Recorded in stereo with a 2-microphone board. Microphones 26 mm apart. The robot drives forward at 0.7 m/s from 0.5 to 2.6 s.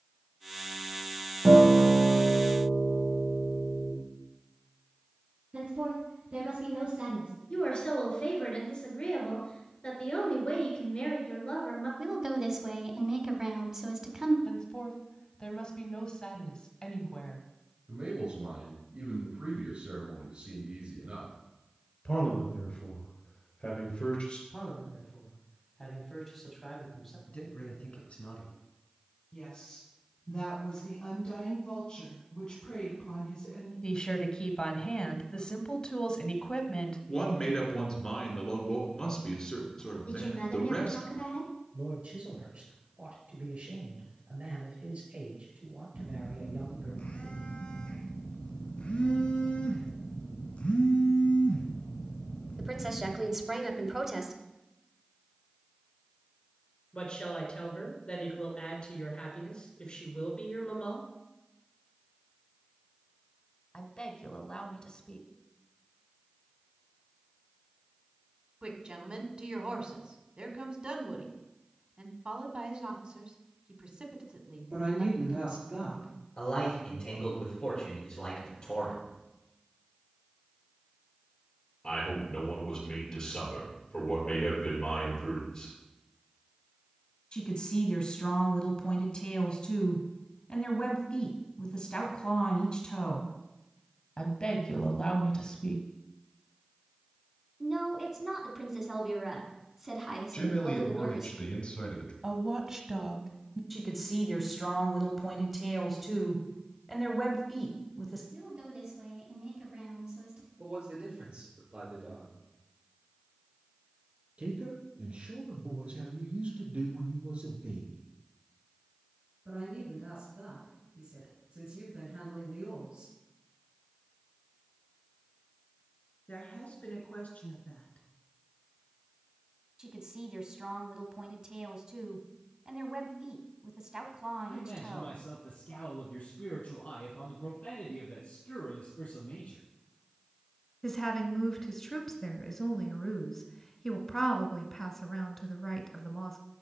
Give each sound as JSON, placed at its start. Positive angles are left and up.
{"t": 1.4, "sound": "a guitar", "side_deg": -80, "distance_m": 3.5}
{"t": 5.5, "sound": "a woman speaking", "side_deg": -70, "distance_m": 4.0}
{"t": 7.5, "sound": "a woman speaking", "side_deg": 35, "distance_m": 3.5}
{"t": 12.0, "sound": "a woman speaking", "side_deg": -20, "distance_m": 1.4}
{"t": 14.4, "sound": "a woman speaking", "side_deg": 35, "distance_m": 1.6}
{"t": 17.9, "sound": "a man speaking", "side_deg": -70, "distance_m": 3.5}
{"t": 22.1, "sound": "a man speaking", "side_deg": 45, "distance_m": 3.0}
{"t": 24.5, "sound": "a man speaking", "side_deg": 5, "distance_m": 1.8}
{"t": 27.3, "sound": "a man speaking", "side_deg": 55, "distance_m": 2.0}
{"t": 29.3, "sound": "a woman speaking", "side_deg": 35, "distance_m": 2.5}
{"t": 33.8, "sound": "a woman speaking", "side_deg": 30, "distance_m": 1.2}
{"t": 37.1, "sound": "a man speaking", "side_deg": 25, "distance_m": 2.5}
{"t": 40.1, "sound": "a woman speaking", "side_deg": 65, "distance_m": 5.0}
{"t": 41.7, "sound": "a man speaking", "side_deg": -70, "distance_m": 5.0}
{"t": 45.9, "sound": "a phone buzzing", "side_deg": 60, "distance_m": 1.6}
{"t": 52.6, "sound": "a woman speaking", "side_deg": -15, "distance_m": 1.1}
{"t": 56.9, "sound": "a woman speaking", "side_deg": 35, "distance_m": 3.0}
{"t": 63.7, "sound": "a woman speaking", "side_deg": 30, "distance_m": 1.5}
{"t": 68.6, "sound": "a woman speaking", "side_deg": -45, "distance_m": 1.5}
{"t": 74.7, "sound": "a woman speaking", "side_deg": -45, "distance_m": 4.5}
{"t": 76.4, "sound": "a man speaking", "side_deg": 35, "distance_m": 5.0}
{"t": 81.8, "sound": "a man speaking", "side_deg": 30, "distance_m": 5.0}
{"t": 87.3, "sound": "a woman speaking", "side_deg": 40, "distance_m": 1.4}
{"t": 94.2, "sound": "a woman speaking", "side_deg": 35, "distance_m": 1.8}
{"t": 97.6, "sound": "a woman speaking", "side_deg": -15, "distance_m": 2.0}
{"t": 100.3, "sound": "a man speaking", "side_deg": 45, "distance_m": 2.5}
{"t": 102.2, "sound": "a woman speaking", "side_deg": -25, "distance_m": 1.4}
{"t": 103.7, "sound": "a woman speaking", "side_deg": 0, "distance_m": 1.2}
{"t": 108.3, "sound": "a woman speaking", "side_deg": -45, "distance_m": 5.0}
{"t": 110.6, "sound": "a man speaking", "side_deg": -65, "distance_m": 5.0}
{"t": 114.4, "sound": "a man speaking", "side_deg": -65, "distance_m": 4.0}
{"t": 119.5, "sound": "a woman speaking", "side_deg": -65, "distance_m": 3.0}
{"t": 126.3, "sound": "a woman speaking", "side_deg": 60, "distance_m": 3.0}
{"t": 129.8, "sound": "a woman speaking", "side_deg": -35, "distance_m": 1.5}
{"t": 134.5, "sound": "a man speaking", "side_deg": 65, "distance_m": 3.0}
{"t": 140.8, "sound": "a woman speaking", "side_deg": 10, "distance_m": 1.0}